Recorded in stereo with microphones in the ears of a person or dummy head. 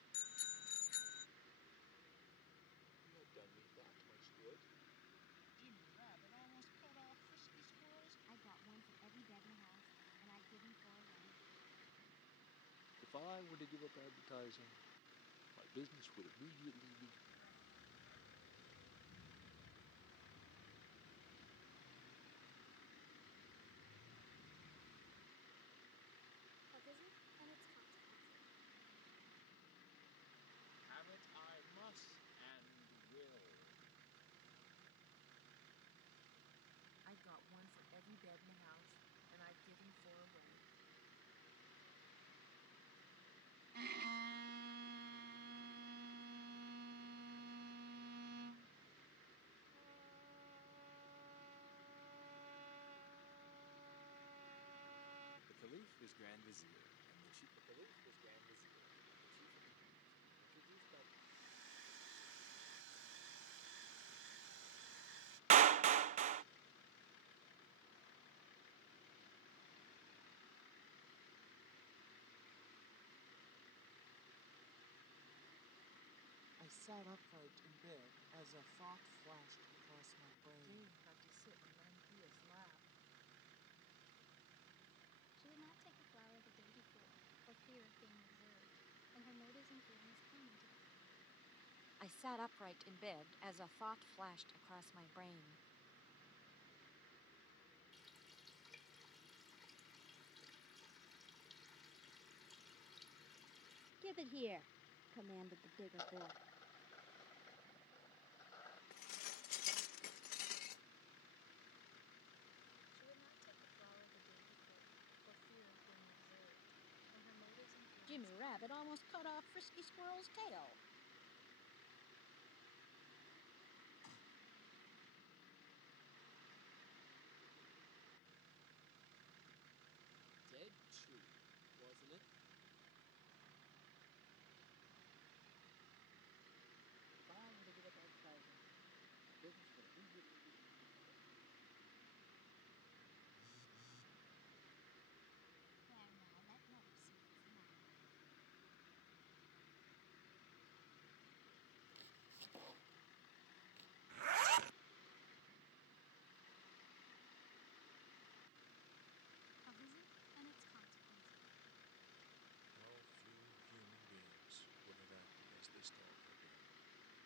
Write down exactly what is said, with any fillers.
You don't need that much wood. Jimmy Rabbit almost cut off Frisky Squirrel's. I got one for every bed in the house, and I give him four away. If I were to give up advertising, my business would immediately be... Visit and its consequences. Have it I must and will. I got one for every bed in the house, and I've given four away. The Caliph is Grand Vizier, and the Chief the Caliph is Grand Vizier, and the Chief of the Kings, introduced by I sat upright in bed as a thought flashed across my brain. Jane got to sit in Lanthea's lap. She would not take a flower the day before, for fear of being observed, and her motives and feelings commented upon. I sat upright in bed as a thought flashed across my brain. Give it here, commanded the digger boy. Jimmy Rabbit almost cut off Frisky Squirrel's tail. Dead true, wasn't it? If I were to give up advertising, my business would immediately be... Well, now, that never seems nice. A visit and its consequences. How few human beings would have acted as this dog had been.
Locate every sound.
0.1 s a bicycle bell: 50° left (ahead or behind); by 1.3 s 55° left (ahead or behind)
3.0 s a man speaking: 30° left (ahead or behind)
5.6 s a woman speaking: 40° left (ahead or behind)
8.3 s a woman speaking: 15° left (ahead or behind)
13.0 s a man speaking: 25° left (ahead or behind)
17.3 s a dog barking: 80° left
26.7 s a woman speaking: 55° right (ahead or behind)
30.9 s a man speaking: 85° left
37.0 s a woman speaking: 65° right (ahead or behind)
43.7 s a violin: 60° right (ahead or behind)
49.6 s a trumpet: 45° right (ahead or behind)
55.5 s a man speaking: 60° left (ahead or behind)
57.6 s a man speaking: 55° right (ahead or behind)
61.2 s a hair dryer: 75° right (ahead or behind)
65.5 s a clap: 45° right (ahead or behind)
76.6 s a woman speaking: 20° right (ahead or behind)
80.6 s a woman speaking: 20° right (ahead or behind)
85.4 s a woman speaking: centre (ahead or behind)
92.0 s a woman speaking: 5° right (ahead or behind)
97.9 s a running tap: centre (ahead or behind)
104.0 s a woman speaking: 10° right (ahead or behind)
106.0 s a dropped coin: 20° left (ahead or behind)
108.9 s dishes clattering: 50° left (ahead or behind)
112.9 s a woman speaking: 75° left (ahead or behind)
118.1 s a woman speaking: 30° left (ahead or behind)
124.0 s a gunshot: 85° left
130.5 s a woman speaking: 40° right (ahead or behind)
137.2 s a man speaking: 30° right (ahead or behind)
143.4 s a phone buzzing: 60° left (ahead or behind)
145.9 s a woman speaking: 55° left (ahead or behind)
151.9 s chopping: 15° right (ahead or behind)
154.1 s a zipper: 55° right (ahead or behind)
159.7 s a woman speaking: 80° left
162.8 s a man speaking: 65° right (ahead or behind)